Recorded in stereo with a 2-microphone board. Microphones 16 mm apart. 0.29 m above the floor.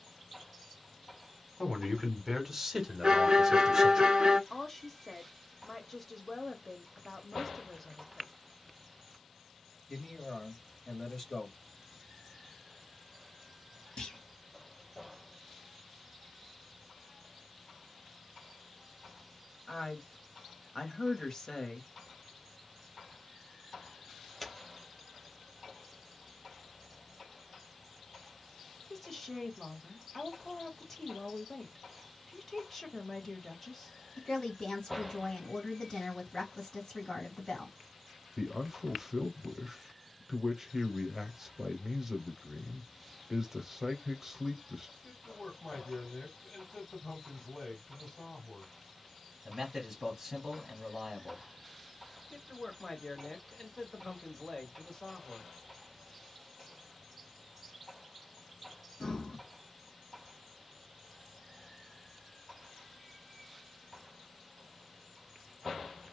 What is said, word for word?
I wonder you can bear to sit in that office after such a... All she said might just as well have been about most of those other places. Give me your arm and let us go. I... I heard her say... Just a shade longer. I will pour out the tea while we wait. Do you take sugar, my dear Duchess? The girlie danced for joy and ordered the dinner with reckless disregard of the bell. The unfulfilled wish, to which he reacts by means of the dream, is the psychic sleep disorder. Get to work, my dear Nick, and fit the pumpkin's leg to the sawhorse. The method is both simple and reliable. Get to work, my dear Nick, and fit the pumpkin's leg to the sawhorse.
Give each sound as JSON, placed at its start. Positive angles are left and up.
{"t": 1.6, "sound": "a man speaking", "side_deg": -5, "distance_m": 1.5}
{"t": 3.0, "sound": "a violin", "side_deg": -50, "distance_m": 0.5}
{"t": 4.5, "sound": "a woman speaking", "side_deg": 10, "distance_m": 0.9}
{"t": 9.9, "sound": "a man speaking", "side_deg": 20, "distance_m": 1.3}
{"t": 14.0, "sound": "a clunk", "side_deg": 55, "distance_m": 1.1}
{"t": 19.7, "sound": "a woman speaking", "side_deg": 40, "distance_m": 1.1}
{"t": 24.4, "sound": "tearing paper", "side_deg": 5, "distance_m": 0.7}
{"t": 28.9, "sound": "a woman speaking", "side_deg": 20, "distance_m": 1.4}
{"t": 34.2, "sound": "a woman speaking", "side_deg": 40, "distance_m": 2.0}
{"t": 38.4, "sound": "a man speaking", "side_deg": -20, "distance_m": 0.9}
{"t": 45.0, "sound": "a man speaking", "side_deg": 30, "distance_m": 1.9}
{"t": 49.5, "sound": "a man speaking", "side_deg": -15, "distance_m": 1.6}
{"t": 52.3, "sound": "a man speaking", "side_deg": 25, "distance_m": 1.0}
{"t": 59.0, "sound": "breathing", "side_deg": 25, "distance_m": 1.0}